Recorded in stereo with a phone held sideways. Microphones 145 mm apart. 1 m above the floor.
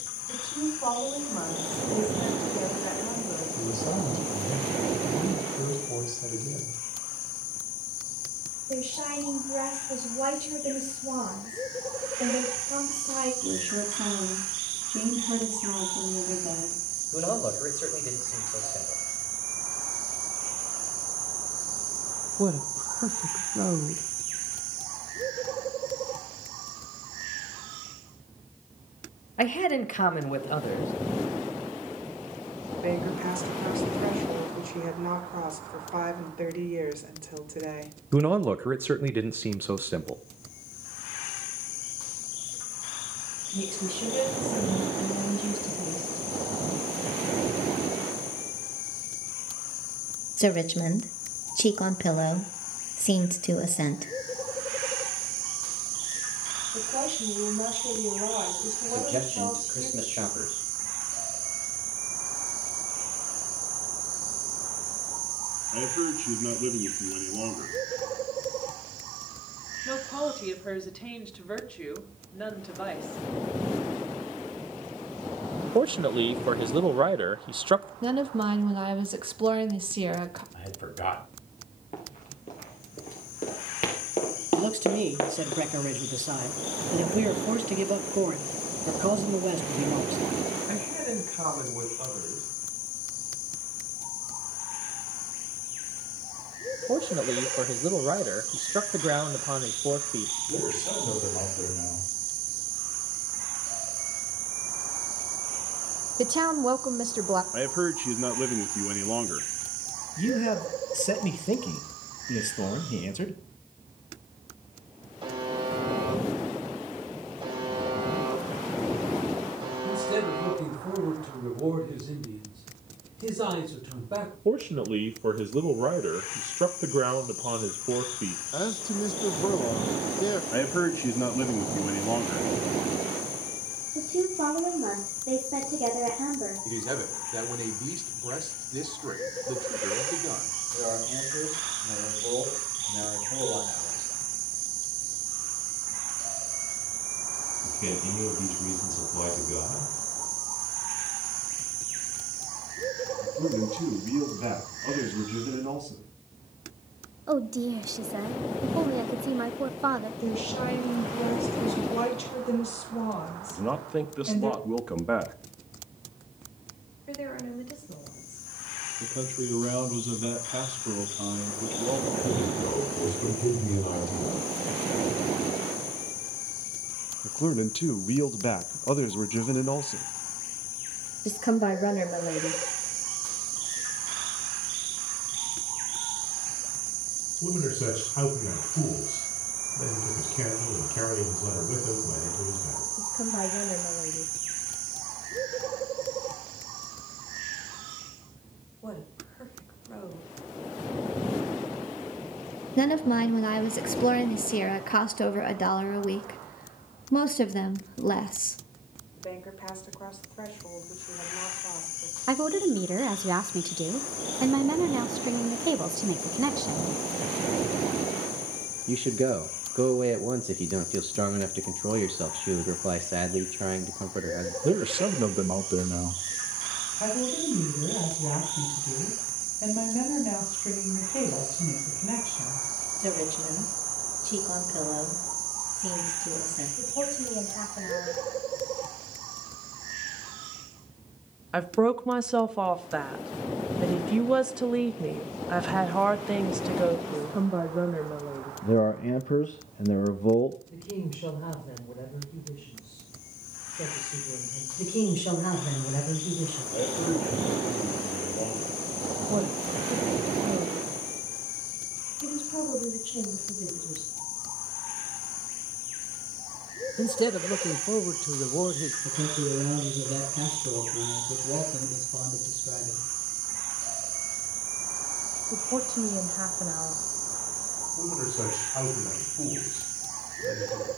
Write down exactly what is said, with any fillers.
The two following months, they spent together at London. He was silent for a minute. Then the first voice said again. Their shining breast was whiter than a swan's, and their plump sides were short silent. Jane heard a sound from the other bed. To an onlooker, it certainly didn't seem so simple. What a perfect road. I had in common with others. Baker passed across the threshold which he had not crossed for five and thirty years until today. To an onlooker, it certainly didn't seem so simple. Mix with sugar, cinnamon, and lemon juice to taste. Sir Richmond, cheek on pillow, seemed to assent. The question will naturally arise is to whether suggestion to Christmas shoppers. I've heard she's not living with you any longer. No quality of hers attained to virtue, none to vice. Fortunately for his little rider, he struck none of mine when I was exploring the Sierra. I had forgotten. It looks to me, said Breckenridge with a sigh, that if we are forced to give up Corinth, our cause in the West will be lost. I had in common with others. Fortunately for his little rider, he struck the ground upon his four feet. There are some of them out there now. The town welcomed Mister Black. I have heard she is not living with you any longer. You have set me thinking, Miss Thorne, he answered. Instead of looking forward to reward his Indians, his eyes are turned back. Fortunately for his little rider, he struck the ground upon his four feet. As to Mister Verlon, there. I have heard she is not living with you any longer. The two following months, they spent together at Hamburg. It is evident that when a beast breasts this string, the trigger of the gun. There are anchors, and there are bolts, and there are toll-on hours. Can any of these reasons apply to God? Women, too, reeled back. Others were driven in also. Oh dear, she said. If only I could see my poor father. Their shining breast was whiter than a swan's. Do not think this and lot will come back. For there are no medicinal ones. The country around was of that pastoral time, which long ago was completely an idea. McClernand, too, reeled back. Others were driven in also. Just come by runner, my lady. Women are such out-and-out fools. Then he took his candle and carrying his letter with him went into his bed. Just come by runner, my lady. What a perfect road. None of mine when I was exploring the Sierra cost over a dollar a week. Most of them less. The banker passed across the threshold, which he had not crossed. I've ordered a meter, as you asked me to do, and my men are now stringing the cables to make the connection. You should go. Go away at once if you don't feel strong enough to control yourself, she would reply sadly, trying to comfort her husband. There are seven of them out there now. I've ordered a meter, as you asked me to do, and my men are now stringing the cables to make the connection. Sir Richmond, cheek on pillow, seems to assent. Report to me in half an hour. I've broke myself off that, that if you was to leave me, I've had hard things to go through. Come by runner, my lady. There are ampers, and there are volt. The king shall have them, whatever he wishes, said the superintendent. The king shall have them, whatever he wishes. What? Oh. It is probably the chamber for visitors. Instead of looking forward to reward his... The country around is of that pastoral time, which Walton is fond of describing. Report to me in half an hour. Women are such out-and-out fools.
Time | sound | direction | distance
0.3 | a woman speaking | 40° left (ahead or behind) | 7 m
3.6 | a man speaking | 60° left (ahead or behind) | 6 m
8.7 | a woman speaking | 75° right (ahead or behind) | 5.5 m
13.4 | a woman speaking | 50° right (ahead or behind) | 8.5 m
17.1 | a man speaking | 20° left (ahead or behind) | 6 m
22.4 | a woman speaking | 35° right (ahead or behind) | 0.8 m
29.4 | a man speaking | 60° left (ahead or behind) | 1.4 m
32.8 | a woman speaking | 80° right | 3 m
38.1 | a man speaking | 15° right (ahead or behind) | 0.7 m
43.5 | a woman speaking | 70° left (ahead or behind) | 6 m
50.4 | a woman speaking | 65° left (ahead or behind) | 1.0 m
56.7 | a woman speaking | 60° right (ahead or behind) | 6.5 m
58.9 | a man speaking | 60° right (ahead or behind) | 2.5 m
65.7 | a man speaking | 55° right (ahead or behind) | 2.5 m
69.8 | a woman speaking | 10° left (ahead or behind) | 3 m
75.8 | a man speaking | 35° right (ahead or behind) | 0.5 m
78.0 | a woman speaking | 35° right (ahead or behind) | 1.6 m
80.5 | a man speaking | 60° left (ahead or behind) | 3 m
81.9 | running footsteps | 55° left (ahead or behind) | 4.5 m
84.5 | a man speaking | 60° right (ahead or behind) | 1.4 m
90.7 | a man speaking | 65° right (ahead or behind) | 6 m
96.9 | a man speaking | 30° right (ahead or behind) | 0.7 m
100.5 | a man speaking | 85° left | 7.5 m
106.2 | a woman speaking | 30° right (ahead or behind) | 0.8 m
107.5 | a man speaking | 10° right (ahead or behind) | 0.7 m
110.2 | a man speaking | 60° left (ahead or behind) | 1.3 m
115.2 | a buzzer | 35° right (ahead or behind) | 5 m
119.8 | a man speaking | 35° right (ahead or behind) | 5 m
124.5 | a man speaking | 55° right (ahead or behind) | 0.9 m
128.5 | a man speaking | 30° left (ahead or behind) | 1.0 m
130.5 | a man speaking | 20° left (ahead or behind) | 1.6 m
133.9 | a woman speaking | 60° right (ahead or behind) | 2.5 m
136.7 | a man speaking | 30° right (ahead or behind) | 2.5 m
140.7 | a man speaking | 80° right | 8 m
147.6 | a man speaking | 75° left (ahead or behind) | 7.5 m
153.2 | a man speaking | 60° right (ahead or behind) | 7.5 m
157.3 | a woman speaking | 25° right (ahead or behind) | 0.6 m
160.2 | a woman speaking | 45° left (ahead or behind) | 3.5 m
163.5 | a man speaking | 5° right (ahead or behind) | 1.1 m
167.1 | a woman speaking | 75° left (ahead or behind) | 4.5 m
169.0 | a man speaking | 55° right (ahead or behind) | 2.5 m
172.2 | a man speaking | 85° left | 8 m
177.2 | a man speaking | 40° left (ahead or behind) | 0.6 m
181.2 | a woman speaking | 60° left (ahead or behind) | 1.6 m
187.4 | a man speaking | 65° left (ahead or behind) | 4 m
193.0 | a woman speaking | 70° left (ahead or behind) | 1.6 m
198.8 | a woman speaking | 20° left (ahead or behind) | 4 m
202.8 | a woman speaking | 75° left (ahead or behind) | 1.1 m
209.2 | a woman speaking | 35° left (ahead or behind) | 3.5 m
212.3 | a woman speaking | 25° right (ahead or behind) | 0.8 m
218.9 | a man speaking | 45° right (ahead or behind) | 0.8 m
224.6 | a man speaking | 40° right (ahead or behind) | 1.0 m
227.0 | a woman speaking | 70° left (ahead or behind) | 4.5 m
233.0 | a woman speaking | 70° right (ahead or behind) | 8 m
236.8 | a woman speaking | 60° left (ahead or behind) | 7 m
241.5 | a woman speaking | 5° right (ahead or behind) | 1.0 m
247.1 | a woman speaking | 15° right (ahead or behind) | 1.2 m
248.6 | a man speaking | 60° left (ahead or behind) | 0.5 m
250.7 | a woman speaking | 70° left (ahead or behind) | 4 m
254.8 | a woman speaking | 65° left (ahead or behind) | 3.5 m
256.7 | a man speaking | 75° left (ahead or behind) | 4.5 m
259.3 | a woman speaking | 55° right (ahead or behind) | 2 m
262.2 | a woman speaking | 65° left (ahead or behind) | 6 m
267.0 | a man speaking | 30° left (ahead or behind) | 0.6 m
269.0 | a man speaking | 55° right (ahead or behind) | 8.5 m
275.5 | a woman speaking | 30° right (ahead or behind) | 1.3 m
278.0 | a man speaking | 35° left (ahead or behind) | 6 m